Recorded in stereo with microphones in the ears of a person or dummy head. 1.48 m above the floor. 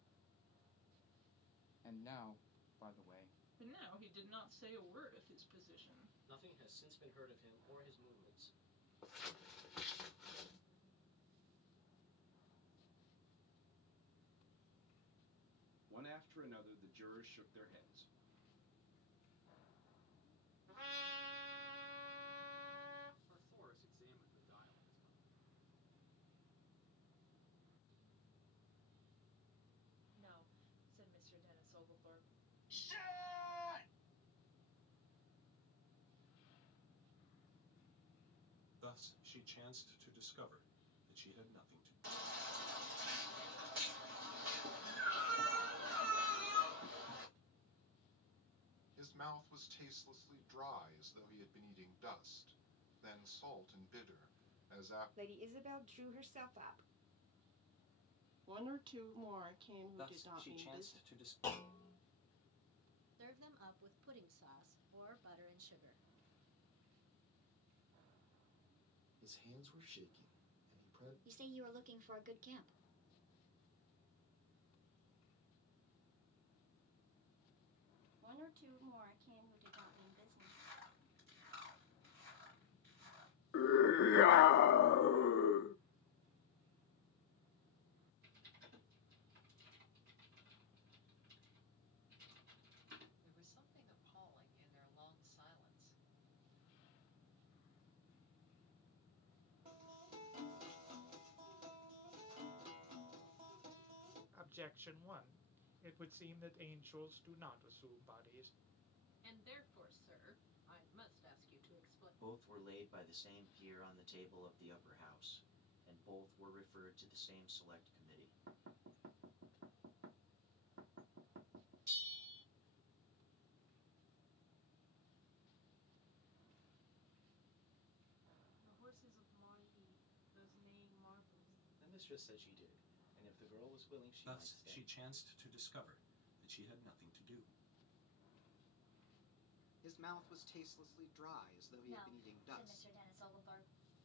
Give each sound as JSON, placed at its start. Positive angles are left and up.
{"t": 1.8, "sound": "a man speaking", "side_deg": 15, "distance_m": 0.7}
{"t": 3.6, "sound": "a woman speaking", "side_deg": -75, "distance_m": 1.6}
{"t": 6.3, "sound": "a man speaking", "side_deg": -65, "distance_m": 2.0}
{"t": 9.0, "sound": "scissors", "side_deg": 5, "distance_m": 1.1}
{"t": 15.9, "sound": "a man speaking", "side_deg": -70, "distance_m": 0.7}
{"t": 20.7, "sound": "a trumpet", "side_deg": -55, "distance_m": 1.1}
{"t": 23.3, "sound": "a man speaking", "side_deg": -65, "distance_m": 1.8}
{"t": 30.2, "sound": "a woman speaking", "side_deg": -40, "distance_m": 0.8}
{"t": 32.7, "sound": "a shout", "side_deg": 10, "distance_m": 1.4}
{"t": 38.8, "sound": "a man speaking", "side_deg": -60, "distance_m": 1.1}
{"t": 42.0, "sound": "a baby crying", "side_deg": -50, "distance_m": 1.1}
{"t": 49.0, "sound": "a man speaking", "side_deg": -70, "distance_m": 1.5}
{"t": 55.2, "sound": "a woman speaking", "side_deg": -30, "distance_m": 0.5}
{"t": 58.5, "sound": "a woman speaking", "side_deg": -30, "distance_m": 0.5}
{"t": 60.0, "sound": "a man speaking", "side_deg": 5, "distance_m": 0.7}
{"t": 61.4, "sound": "a clunk", "side_deg": 15, "distance_m": 0.9}
{"t": 63.2, "sound": "a woman speaking", "side_deg": -80, "distance_m": 0.6}
{"t": 69.2, "sound": "a man speaking", "side_deg": -25, "distance_m": 1.1}
{"t": 71.2, "sound": "a woman speaking", "side_deg": -45, "distance_m": 0.8}
{"t": 78.2, "sound": "a woman speaking", "side_deg": -50, "distance_m": 0.7}
{"t": 79.7, "sound": "a zipper", "side_deg": -45, "distance_m": 2.0}
{"t": 83.5, "sound": "a scream", "side_deg": 65, "distance_m": 0.5}
{"t": 88.2, "sound": "typing on a keyboard", "side_deg": -50, "distance_m": 1.3}
{"t": 93.2, "sound": "a woman speaking", "side_deg": -55, "distance_m": 1.9}
{"t": 99.7, "sound": "a guitar", "side_deg": -35, "distance_m": 1.3}
{"t": 104.3, "sound": "a man speaking", "side_deg": -15, "distance_m": 0.6}
{"t": 109.2, "sound": "a woman speaking", "side_deg": -65, "distance_m": 2.0}
{"t": 112.2, "sound": "a man speaking", "side_deg": -30, "distance_m": 1.4}
{"t": 118.5, "sound": "knocking", "side_deg": -55, "distance_m": 0.6}
{"t": 121.9, "sound": "a bell", "side_deg": -50, "distance_m": 0.8}
{"t": 128.6, "sound": "a woman speaking", "side_deg": -65, "distance_m": 2.0}
{"t": 131.8, "sound": "a man speaking", "side_deg": -5, "distance_m": 1.5}
{"t": 134.2, "sound": "a man speaking", "side_deg": -65, "distance_m": 1.3}
{"t": 139.8, "sound": "a man speaking", "side_deg": 60, "distance_m": 0.7}
{"t": 141.8, "sound": "a woman speaking", "side_deg": -50, "distance_m": 1.9}